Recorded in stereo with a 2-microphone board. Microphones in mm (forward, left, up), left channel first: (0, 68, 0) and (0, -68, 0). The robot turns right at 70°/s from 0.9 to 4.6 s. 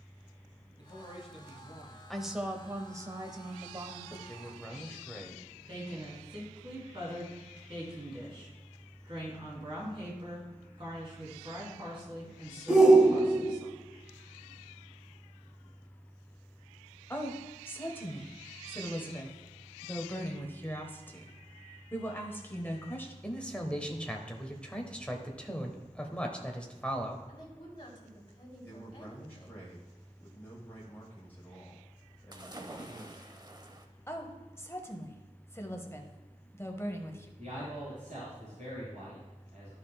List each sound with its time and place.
0.8 s a man speaking: 50° left, 1.3 m; by 2.0 s 125° left, 1.3 m
2.1 s a woman speaking: 175° left, 0.9 m; by 4.2 s 40° right, 0.9 m
4.3 s a man speaking: 10° left (ahead or behind), 0.9 m; by 5.5 s centre (ahead or behind), 0.9 m
5.7 s a woman speaking: 40° right (ahead or behind), 4 m
12.7 s a shout: 5° right (ahead or behind), 1.0 m
17.1 s a woman speaking: 15° left (ahead or behind), 1.3 m
23.2 s a man speaking: 10° left (ahead or behind), 1.0 m
27.3 s a woman speaking: 35° left (ahead or behind), 2 m
28.6 s a man speaking: 15° left (ahead or behind), 1.6 m
32.3 s a splash: 30° right (ahead or behind), 0.7 m
34.1 s a woman speaking: 20° left (ahead or behind), 1.1 m
37.4 s a man speaking: 65° right (ahead or behind), 3 m